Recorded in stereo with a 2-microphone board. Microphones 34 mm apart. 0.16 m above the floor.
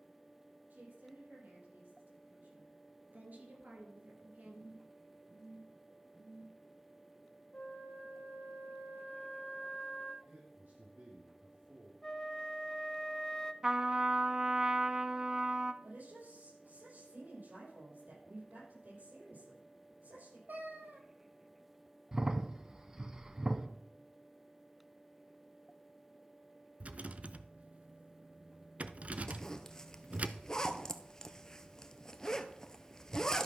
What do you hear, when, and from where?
0.7 s a woman speaking: 75° right (ahead or behind), 5 m
3.1 s a woman speaking: 55° right (ahead or behind), 2.5 m
4.4 s a phone buzzing: 75° right (ahead or behind), 4 m
7.5 s a flute: 55° left (ahead or behind), 1.2 m
10.2 s a man speaking: 60° right (ahead or behind), 3 m
12.0 s a flute: 15° left (ahead or behind), 0.6 m
13.6 s a trumpet: 20° right (ahead or behind), 0.6 m
15.8 s a woman speaking: 60° right (ahead or behind), 5.5 m
20.5 s a cat meowing: 65° right (ahead or behind), 1.4 m
22.1 s a crack: 20° right (ahead or behind), 0.8 m
26.8 s a rattle: 45° right (ahead or behind), 0.5 m
29.3 s a zipper: 20° left (ahead or behind), 0.8 m